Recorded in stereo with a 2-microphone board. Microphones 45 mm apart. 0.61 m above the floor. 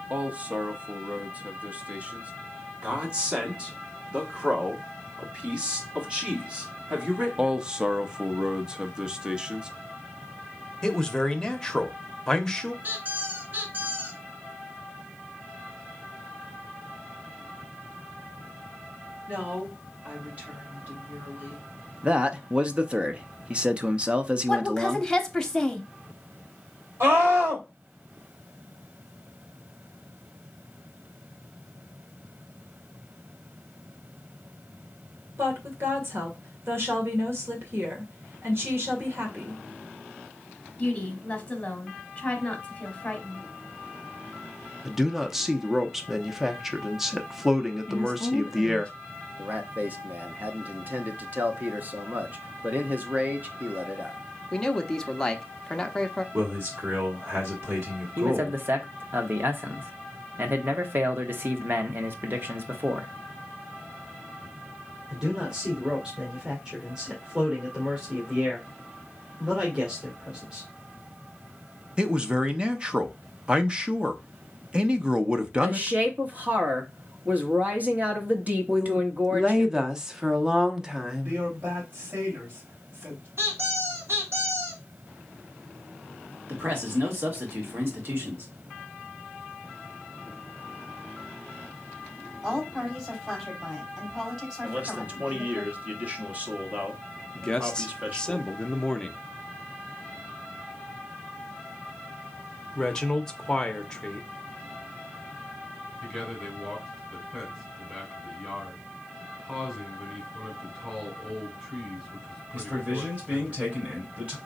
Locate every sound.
0.1 s a man speaking: 30° right (ahead or behind), 0.7 m
2.8 s a man speaking: 25° right (ahead or behind), 1.5 m
7.4 s a man speaking: 15° right (ahead or behind), 0.6 m
10.8 s a man speaking: 15° left (ahead or behind), 0.9 m
12.8 s a squeak: 45° right (ahead or behind), 0.9 m
19.3 s a woman speaking: 35° right (ahead or behind), 2.5 m
22.0 s a man speaking: 20° right (ahead or behind), 0.6 m
24.5 s a woman speaking: 10° left (ahead or behind), 1.1 m
27.0 s a scream: 65° right (ahead or behind), 2.5 m
35.4 s a woman speaking: 60° right (ahead or behind), 2.0 m
40.8 s a woman speaking: 30° left (ahead or behind), 1.2 m
44.9 s a man speaking: 5° right (ahead or behind), 0.6 m
47.9 s a woman speaking: 20° left (ahead or behind), 1.3 m
49.4 s a man speaking: 40° right (ahead or behind), 0.8 m
54.5 s a man speaking: 15° left (ahead or behind), 0.7 m
56.3 s a man speaking: 60° right (ahead or behind), 2.0 m
58.2 s a man speaking: 50° right (ahead or behind), 1.0 m
65.1 s a man speaking: 15° right (ahead or behind), 1.7 m
72.0 s a man speaking: 20° right (ahead or behind), 0.6 m
75.6 s a woman speaking: 35° right (ahead or behind), 1.1 m
78.7 s a woman speaking: 10° right (ahead or behind), 0.8 m
81.2 s a man speaking: 50° right (ahead or behind), 3 m
83.4 s a squeak: 65° right (ahead or behind), 2 m
86.5 s a man speaking: 55° right (ahead or behind), 1.8 m
92.4 s a woman speaking: 10° right (ahead or behind), 2.5 m
94.6 s a man speaking: 30° right (ahead or behind), 1.0 m
97.3 s a man speaking: 20° left (ahead or behind), 0.5 m
102.8 s a man speaking: 15° left (ahead or behind), 0.7 m
106.0 s a man speaking: 10° right (ahead or behind), 2.5 m
112.5 s a man speaking: 30° right (ahead or behind), 3 m